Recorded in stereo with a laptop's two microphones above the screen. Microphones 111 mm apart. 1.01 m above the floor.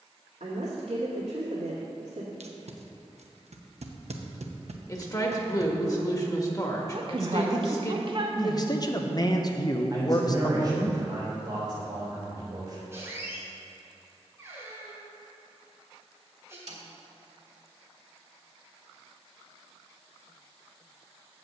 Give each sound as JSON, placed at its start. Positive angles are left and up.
{"t": 0.4, "sound": "a woman speaking", "side_deg": -85, "distance_m": 1.8}
{"t": 2.4, "sound": "tape being pulled", "side_deg": -75, "distance_m": 0.7}
{"t": 4.9, "sound": "a woman speaking", "side_deg": 30, "distance_m": 1.4}
{"t": 6.9, "sound": "a woman speaking", "side_deg": -50, "distance_m": 1.1}
{"t": 8.4, "sound": "a man speaking", "side_deg": 35, "distance_m": 0.6}
{"t": 9.9, "sound": "a man speaking", "side_deg": -35, "distance_m": 3.0}
{"t": 12.9, "sound": "a squeak", "side_deg": -25, "distance_m": 1.8}
{"t": 16.7, "sound": "a snare drum", "side_deg": -80, "distance_m": 1.5}